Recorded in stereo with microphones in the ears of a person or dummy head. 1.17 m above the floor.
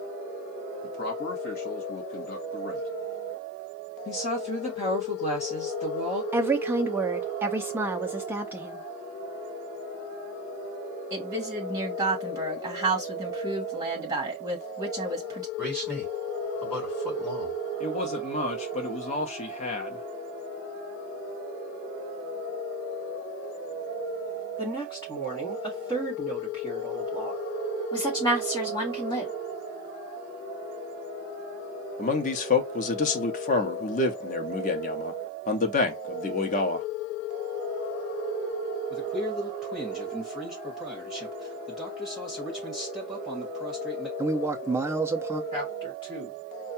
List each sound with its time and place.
0.8 s a man speaking: 50° left (ahead or behind), 1.6 m
4.0 s a woman speaking: 30° left (ahead or behind), 2 m
6.3 s a woman speaking: 15° right (ahead or behind), 0.7 m
11.1 s a woman speaking: 20° right (ahead or behind), 1.4 m
15.6 s a man speaking: 5° left (ahead or behind), 3.5 m
17.8 s a man speaking: 35° left (ahead or behind), 0.8 m
24.6 s a woman speaking: 25° left (ahead or behind), 1.8 m
27.9 s a woman speaking: 20° left (ahead or behind), 1.9 m
32.0 s a man speaking: 35° left (ahead or behind), 0.7 m
38.9 s a man speaking: 5° right (ahead or behind), 1.8 m
44.2 s a man speaking: 15° right (ahead or behind), 0.5 m
45.5 s a man speaking: 25° left (ahead or behind), 3 m